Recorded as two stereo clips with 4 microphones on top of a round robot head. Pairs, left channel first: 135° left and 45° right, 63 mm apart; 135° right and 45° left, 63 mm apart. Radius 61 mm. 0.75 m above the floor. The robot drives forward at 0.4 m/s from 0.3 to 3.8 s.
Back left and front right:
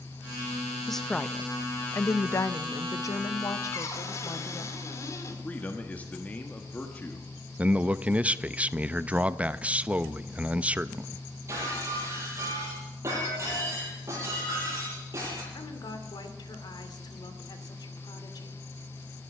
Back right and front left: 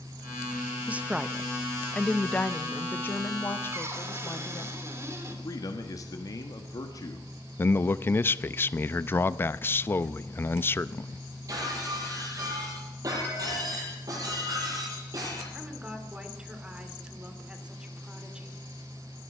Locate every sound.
0.9 s a woman speaking: 55° left, 0.5 m; by 4.7 s 170° left, 1.2 m
3.7 s a cupboard door: 95° left, 3 m
5.4 s a man speaking: 160° right, 1.6 m
7.6 s a man speaking: 105° right, 0.6 m
11.5 s breaking glass: 5° left, 9 m
15.5 s a woman speaking: 120° left, 2.5 m